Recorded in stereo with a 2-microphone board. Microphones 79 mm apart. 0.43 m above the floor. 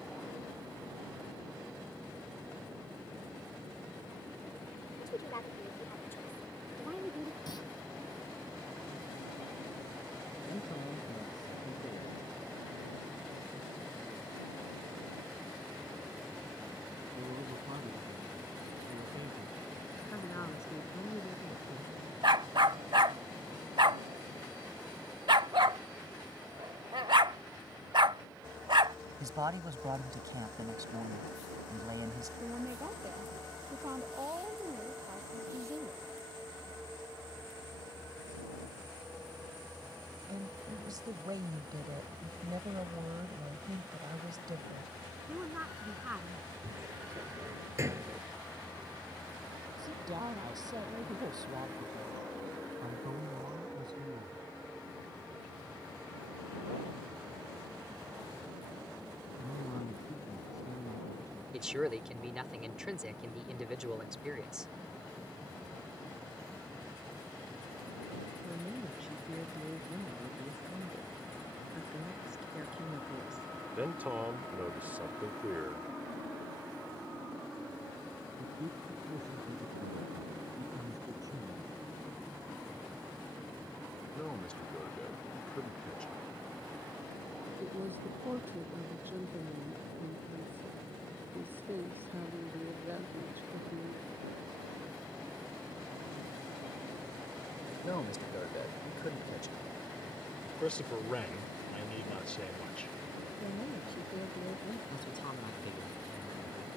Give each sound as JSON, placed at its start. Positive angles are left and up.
{"t": 5.0, "sound": "a woman speaking", "side_deg": 50}
{"t": 7.5, "sound": "a clunk", "side_deg": 55}
{"t": 10.5, "sound": "a man speaking", "side_deg": 55}
{"t": 17.2, "sound": "a man speaking", "side_deg": -75}
{"t": 20.1, "sound": "a woman speaking", "side_deg": 35}
{"t": 22.2, "sound": "a dog barking", "side_deg": -70}
{"t": 29.2, "sound": "a man speaking", "side_deg": -50}
{"t": 32.4, "sound": "a woman speaking", "side_deg": -35}
{"t": 40.3, "sound": "a woman speaking", "side_deg": -55}
{"t": 45.3, "sound": "a woman speaking", "side_deg": -20}
{"t": 46.6, "sound": "a cupboard door", "side_deg": -35}
{"t": 49.8, "sound": "a woman speaking", "side_deg": -50}
{"t": 52.8, "sound": "a man speaking", "side_deg": -60}
{"t": 59.4, "sound": "a man speaking", "side_deg": 45}
{"t": 61.5, "sound": "a man speaking", "side_deg": -10}
{"t": 68.4, "sound": "a woman speaking", "side_deg": -10}
{"t": 73.8, "sound": "a man speaking", "side_deg": -20}
{"t": 78.4, "sound": "a man speaking", "side_deg": -45}
{"t": 84.1, "sound": "a man speaking", "side_deg": 15}
{"t": 87.6, "sound": "a woman speaking", "side_deg": -25}
{"t": 97.8, "sound": "a man speaking", "side_deg": 50}
{"t": 100.4, "sound": "a man speaking", "side_deg": 15}
{"t": 103.4, "sound": "a woman speaking", "side_deg": 85}
{"t": 104.9, "sound": "a man speaking", "side_deg": 70}